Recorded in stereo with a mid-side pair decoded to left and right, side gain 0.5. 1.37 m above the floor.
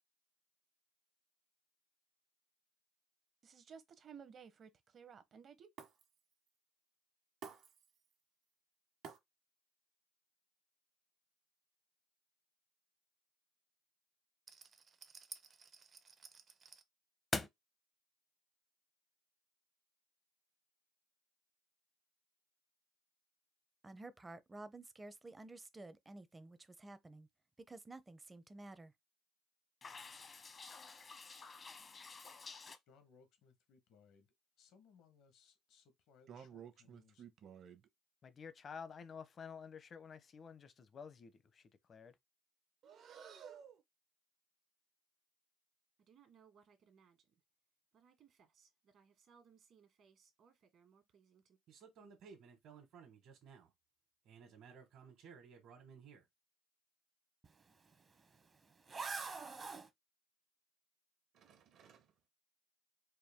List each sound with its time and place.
3.4 s a woman speaking: 50° right, 0.8 m
5.8 s breaking glass: 65° right, 1.4 m
14.5 s a rattle: 45° right, 0.6 m
17.3 s a door slam: 20° left, 0.6 m
23.8 s a woman speaking: 20° right, 0.6 m
29.8 s dripping: 30° left, 0.7 m
32.9 s a man speaking: 70° left, 1.2 m
36.3 s a man speaking: 55° right, 1.0 m
38.2 s a man speaking: 40° left, 0.8 m
42.8 s breathing: 60° right, 0.8 m
46.0 s a woman speaking: 65° right, 1.4 m
51.7 s a man speaking: 70° right, 1.5 m
57.4 s a zipper: 35° right, 0.8 m
61.3 s a rattle: 70° right, 1.1 m